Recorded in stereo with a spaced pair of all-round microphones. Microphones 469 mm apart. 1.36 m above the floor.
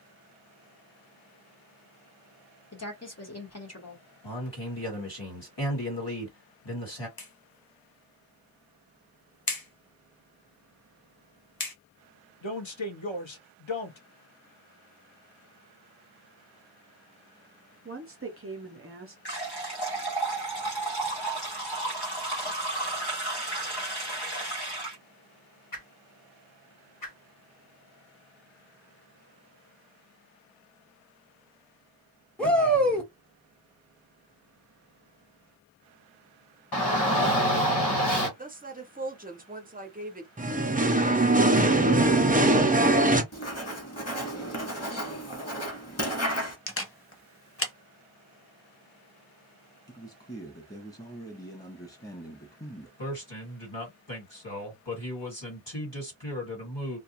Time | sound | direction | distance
2.7 | a woman speaking | 30° left (ahead or behind) | 1.2 m
4.2 | a man speaking | 60° left (ahead or behind) | 1.7 m
7.2 | a clap | 50° left (ahead or behind) | 0.6 m
12.4 | a man speaking | 75° left (ahead or behind) | 0.8 m
17.9 | a woman speaking | 30° right (ahead or behind) | 0.6 m
19.2 | a running tap | 55° left (ahead or behind) | 1.1 m
25.7 | a whoosh | 45° left (ahead or behind) | 0.9 m
32.4 | a shout | 5° left (ahead or behind) | 1.2 m
36.7 | a shout | 50° left (ahead or behind) | 1.2 m
38.4 | a woman speaking | 20° right (ahead or behind) | 0.7 m
40.4 | singing | 20° right (ahead or behind) | 0.6 m
43.3 | writing | 30° left (ahead or behind) | 1.0 m
46.7 | a camera shutter | 30° left (ahead or behind) | 0.7 m
49.9 | a man speaking | 20° left (ahead or behind) | 0.8 m
53.0 | a man speaking | 65° left (ahead or behind) | 1.7 m